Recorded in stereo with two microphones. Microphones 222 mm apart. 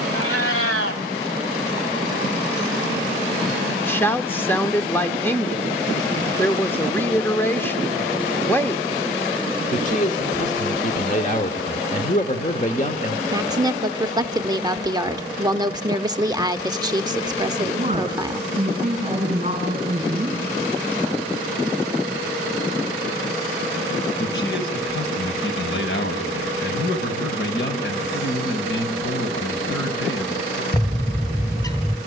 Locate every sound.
0.1 s a cat meowing: 70° left (ahead or behind), 1.5 m
3.8 s a woman speaking: 10° left (ahead or behind), 0.7 m
9.7 s a man speaking: 35° left (ahead or behind), 1.1 m
13.3 s a woman speaking: 20° right (ahead or behind), 0.8 m
17.5 s a woman speaking: 25° right (ahead or behind), 5 m
24.2 s a man speaking: 60° left (ahead or behind), 3.5 m
30.7 s a bird: 15° left (ahead or behind), 1.6 m